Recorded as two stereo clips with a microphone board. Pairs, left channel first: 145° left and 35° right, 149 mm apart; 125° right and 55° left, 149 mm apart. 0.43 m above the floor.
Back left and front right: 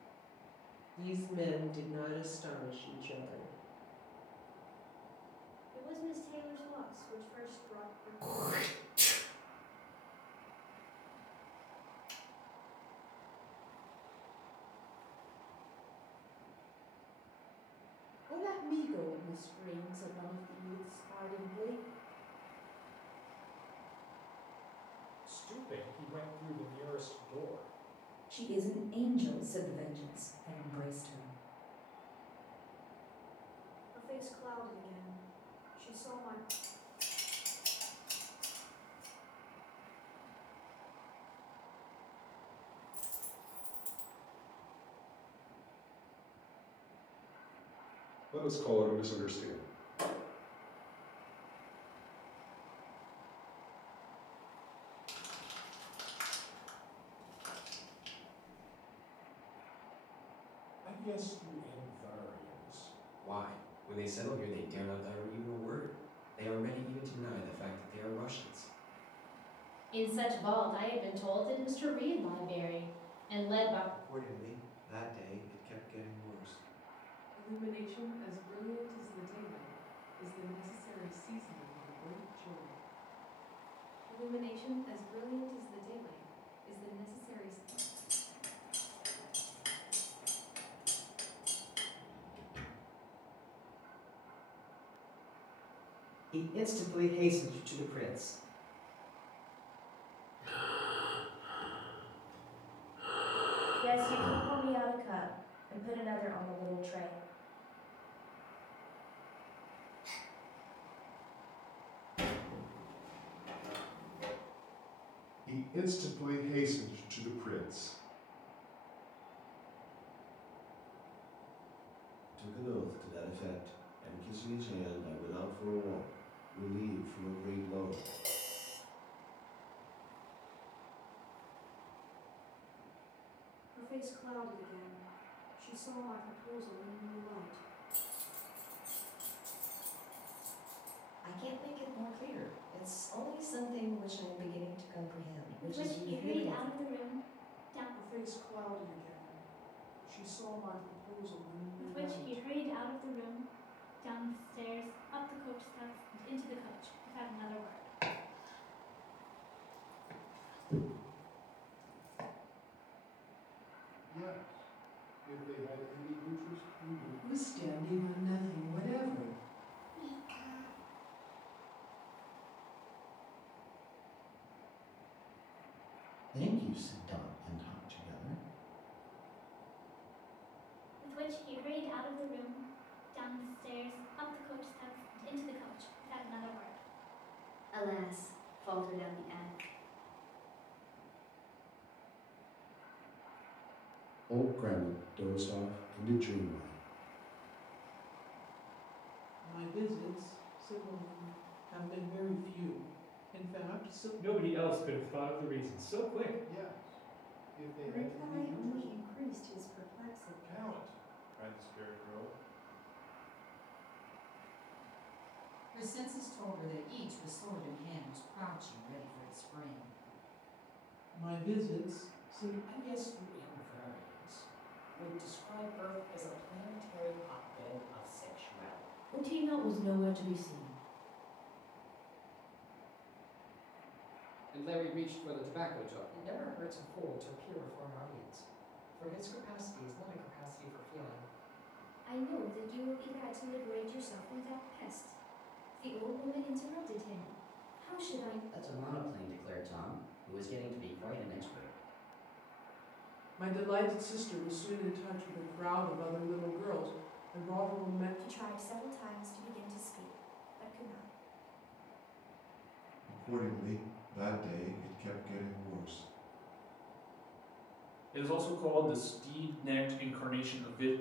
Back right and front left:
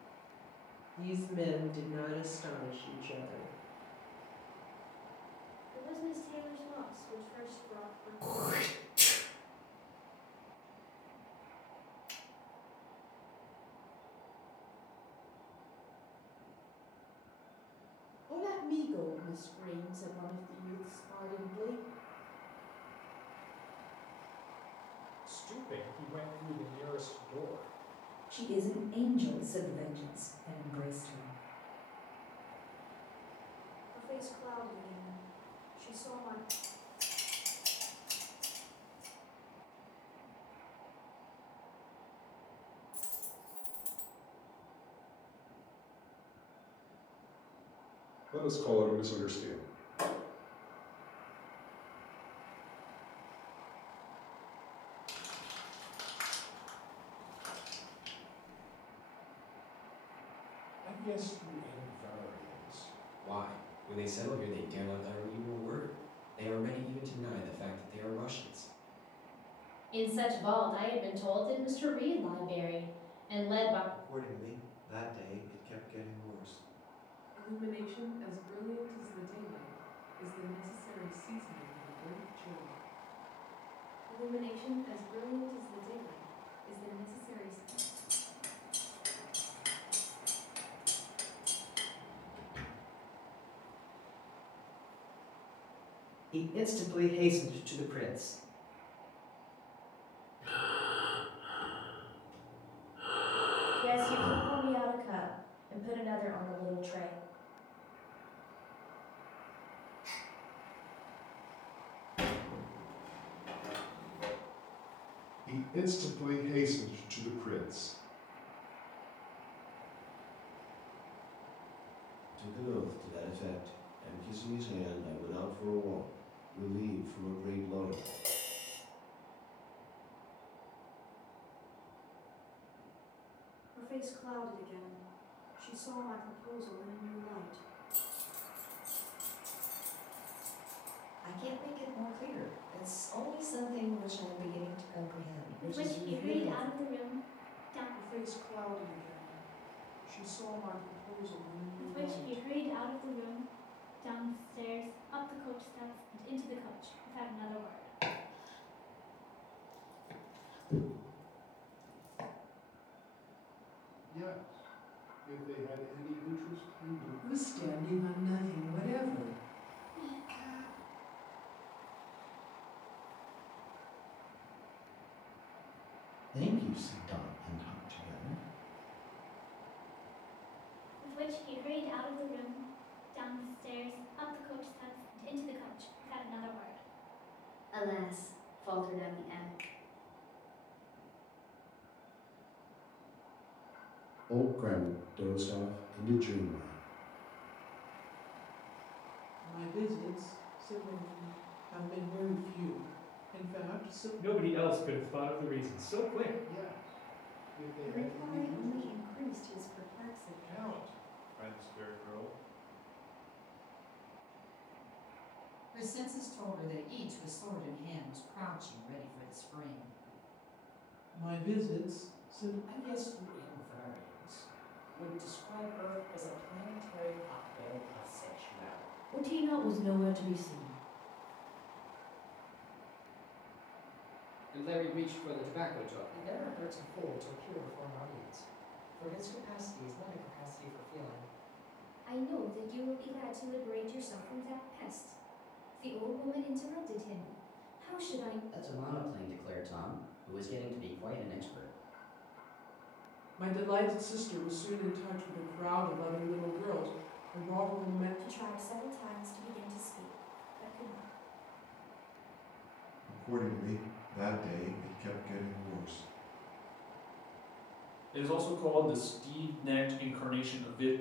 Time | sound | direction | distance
1.0 | a woman speaking | 60° right | 1.0 m
5.7 | a woman speaking | 40° right | 1.3 m
8.2 | throat clearing | 80° right | 0.8 m
12.1 | a finger snap | straight behind | 1.0 m
18.3 | a woman speaking | 90° right | 0.9 m
25.3 | a man speaking | 100° right | 0.9 m
28.3 | a woman speaking | 175° left | 1.3 m
33.9 | a woman speaking | 140° right | 0.8 m
36.5 | scissors | 125° left | 0.8 m
42.9 | a dropped coin | 5° left | 0.7 m
48.3 | a man speaking | 70° left | 0.8 m
50.0 | a thud | 55° right | 0.8 m
55.1 | crumpling | 5° right | 0.8 m
60.9 | a man speaking | 155° right | 0.9 m
63.2 | a man speaking | 80° left | 1.2 m
69.9 | a woman speaking | 105° left | 1.8 m
73.9 | a man speaking | 125° right | 1.1 m
77.4 | a woman speaking | straight ahead | 0.9 m
84.1 | a woman speaking | straight behind | 0.8 m
87.7 | scissors | straight behind | 0.7 m
92.0 | a drawer | 110° left | 1.2 m
96.3 | a man speaking | 20° right | 1.3 m
100.4 | breathing | 5° right | 0.7 m
103.8 | a woman speaking | 45° left | 1.4 m
110.0 | a gasp | straight ahead | 0.7 m
112.2 | a sliding door | 45° right | 0.6 m
115.5 | a man speaking | 70° right | 1.1 m
122.3 | a man speaking | 85° left | 1.0 m
127.9 | tapping | 50° right | 0.7 m
133.8 | a woman speaking | 25° right | 1.2 m
137.9 | keys jangling | 15° left | 1.6 m
141.2 | a woman speaking | 100° left | 1.7 m
145.6 | a woman speaking | 30° right | 0.8 m
147.9 | a woman speaking | 40° right | 1.2 m
151.8 | a woman speaking | 85° right | 1.3 m
158.0 | chopping | 105° right | 0.7 m
164.1 | a man speaking | 5° left | 1.1 m
167.2 | a woman speaking | 65° right | 1.5 m
169.7 | a child speaking | 40° right | 1.3 m
176.3 | a man speaking | 105° left | 1.9 m
181.0 | a woman speaking | 145° right | 0.9 m
187.7 | a woman speaking | 170° right | 1.1 m
189.6 | a finger snap | 160° right | 0.5 m
194.3 | a man speaking | 65° left | 0.9 m
199.4 | a woman speaking | 100° left | 0.9 m
204.2 | a man speaking | 85° right | 0.8 m
206.5 | a man speaking | 125° right | 0.9 m
207.8 | a woman speaking | 5° left | 1.2 m
210.4 | a man speaking | 5° right | 1.0 m
215.7 | a woman speaking | straight ahead | 1.8 m
221.1 | a woman speaking | 110° left | 1.6 m
222.7 | a man speaking | 140° right | 1.3 m
229.1 | a woman speaking | 70° right | 1.1 m
234.5 | a man speaking | 80° right | 0.7 m
236.1 | a man speaking | 145° right | 1.2 m
242.1 | a woman speaking | 115° left | 1.7 m
248.5 | a man speaking | 15° left | 2.0 m
253.4 | a woman speaking | 45° left | 1.3 m
258.2 | a woman speaking | 125° right | 0.9 m
263.1 | a man speaking | 50° right | 1.9 m
268.1 | a man speaking | 160° right | 1.0 m